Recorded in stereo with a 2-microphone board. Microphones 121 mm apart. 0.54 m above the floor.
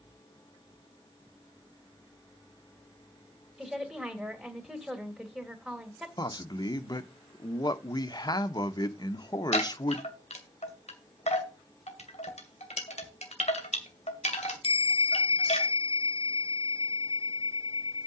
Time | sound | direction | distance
3.6 | a woman speaking | 5° right (ahead or behind) | 2 m
6.2 | a man speaking | 35° left (ahead or behind) | 0.9 m
9.5 | a chime | 70° left (ahead or behind) | 2 m
14.6 | a bell | 50° left (ahead or behind) | 1.0 m